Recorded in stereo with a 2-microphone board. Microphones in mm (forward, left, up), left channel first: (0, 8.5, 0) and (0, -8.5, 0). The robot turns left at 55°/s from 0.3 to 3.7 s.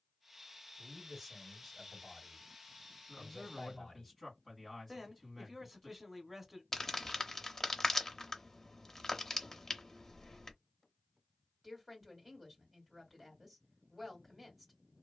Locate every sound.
0.8 s a man speaking: 160° right, 1.5 m; by 4.1 s 40° left, 1.5 m
3.1 s a man speaking: 60° left, 2.0 m; by 5.9 s 25° left, 2.0 m
4.9 s a man speaking: 15° right (ahead or behind), 1.1 m
6.7 s crumpling: 30° left (ahead or behind), 0.7 m
11.6 s a woman speaking: centre (ahead or behind), 2.0 m